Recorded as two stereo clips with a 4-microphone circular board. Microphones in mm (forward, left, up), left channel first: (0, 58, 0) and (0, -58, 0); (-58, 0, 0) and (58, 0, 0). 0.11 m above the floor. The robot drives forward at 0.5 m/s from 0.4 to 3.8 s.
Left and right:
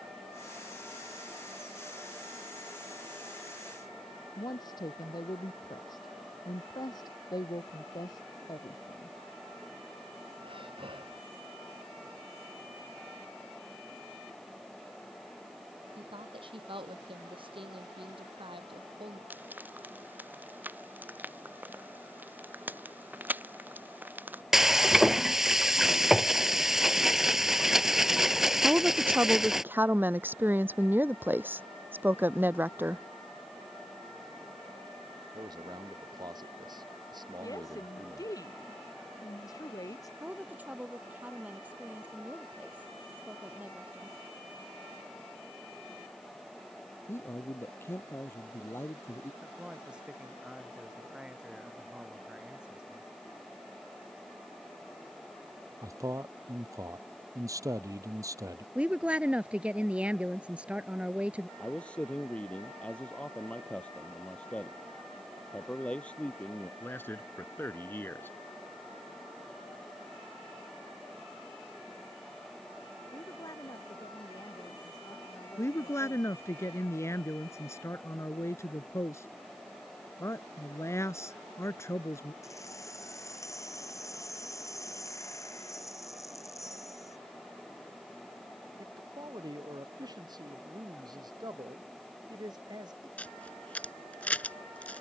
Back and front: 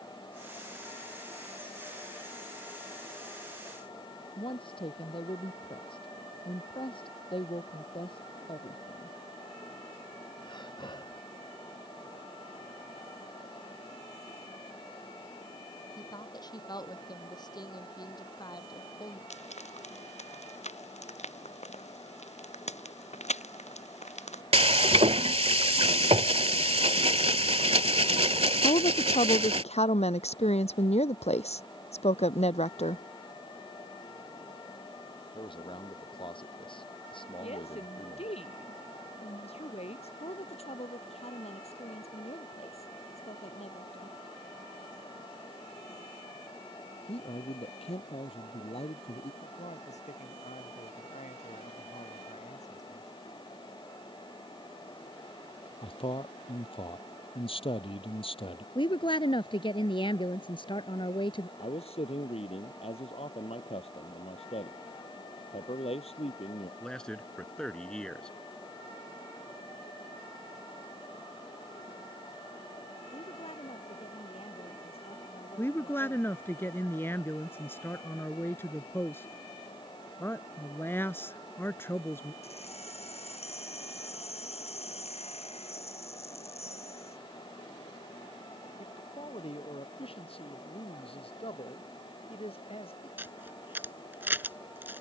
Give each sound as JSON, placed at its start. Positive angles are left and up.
{"t": 4.4, "sound": "a woman speaking", "azimuth_deg": 140}
{"t": 10.4, "sound": "breathing", "azimuth_deg": -130}
{"t": 16.0, "sound": "a woman speaking", "azimuth_deg": -130}
{"t": 19.3, "sound": "frying", "azimuth_deg": -165}
{"t": 24.5, "sound": "frying", "azimuth_deg": -5}
{"t": 28.6, "sound": "a woman speaking", "azimuth_deg": -160}
{"t": 35.3, "sound": "a man speaking", "azimuth_deg": -140}
{"t": 37.4, "sound": "a woman speaking", "azimuth_deg": 150}
{"t": 40.2, "sound": "a woman speaking", "azimuth_deg": -165}
{"t": 47.1, "sound": "a man speaking", "azimuth_deg": 155}
{"t": 49.4, "sound": "a man speaking", "azimuth_deg": -170}
{"t": 55.8, "sound": "a man speaking", "azimuth_deg": -150}
{"t": 58.8, "sound": "a woman speaking", "azimuth_deg": -165}
{"t": 61.6, "sound": "a man speaking", "azimuth_deg": 170}
{"t": 66.8, "sound": "a man speaking", "azimuth_deg": 110}
{"t": 73.1, "sound": "a woman speaking", "azimuth_deg": 145}
{"t": 75.6, "sound": "a woman speaking", "azimuth_deg": 130}
{"t": 82.4, "sound": "keys jangling", "azimuth_deg": 155}
{"t": 88.8, "sound": "a man speaking", "azimuth_deg": -145}
{"t": 93.2, "sound": "a camera shutter", "azimuth_deg": 35}